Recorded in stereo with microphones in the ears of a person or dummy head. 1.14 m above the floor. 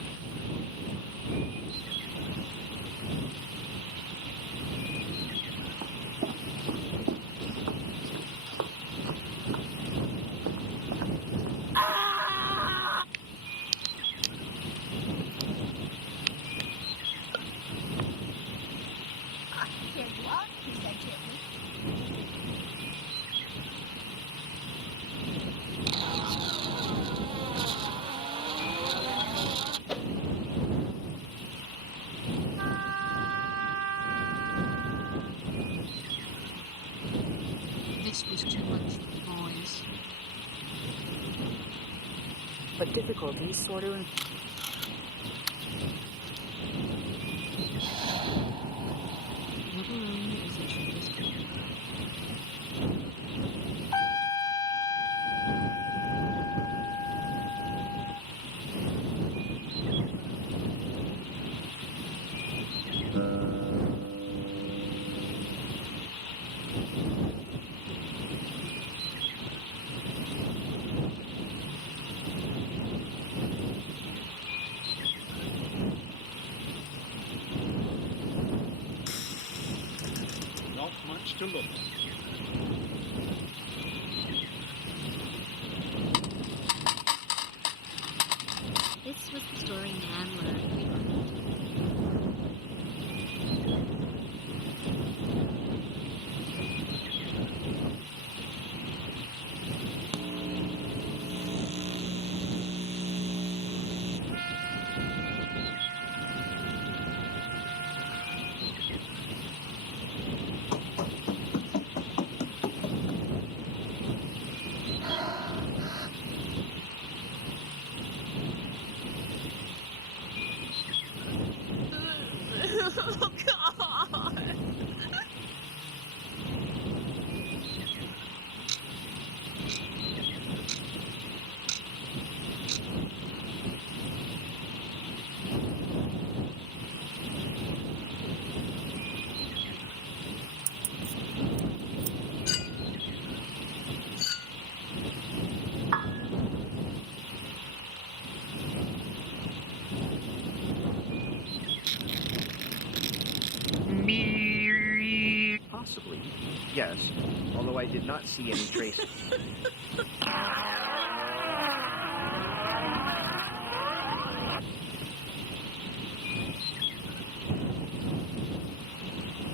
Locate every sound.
5.8 s footsteps: 30° right (ahead or behind); by 12.6 s 60° right (ahead or behind)
11.8 s a scream: 10° right (ahead or behind)
13.1 s a crack: 45° right (ahead or behind)
19.5 s a woman speaking: 55° left (ahead or behind)
25.9 s a zipper: 30° right (ahead or behind)
29.9 s a whoosh: 5° left (ahead or behind)
32.6 s a trumpet: 80° right
38.0 s a woman speaking: 80° left
42.8 s a woman speaking: 10° right (ahead or behind)
44.2 s tape being pulled: centre (ahead or behind)
47.8 s a whoosh: 25° right (ahead or behind)
49.7 s a woman speaking: 35° left (ahead or behind)
53.9 s a trumpet: 15° left (ahead or behind)
63.1 s a guitar: 65° right (ahead or behind)
79.1 s frying: 65° left (ahead or behind)
80.7 s a man speaking: 35° left (ahead or behind)
86.1 s a dropped coin: 65° left (ahead or behind)
89.0 s a woman speaking: 10° left (ahead or behind)
100.1 s a microwave: 30° right (ahead or behind)
104.3 s a trumpet: 50° right (ahead or behind)
110.7 s running footsteps: 55° left (ahead or behind); by 113.3 s 20° left (ahead or behind)
115.0 s breathing: 15° right (ahead or behind)
121.9 s crying: 15° right (ahead or behind)
128.7 s ticking: 60° right (ahead or behind)
140.7 s keys jangling: 75° right (ahead or behind)
142.5 s a clink: 85° left
145.9 s a piano: 70° right (ahead or behind)
151.8 s tearing paper: 45° right (ahead or behind)
153.9 s singing: 5° right (ahead or behind)
155.7 s a man speaking: 10° left (ahead or behind)
158.5 s a giggle: 55° right (ahead or behind)
160.2 s a zipper: 10° right (ahead or behind)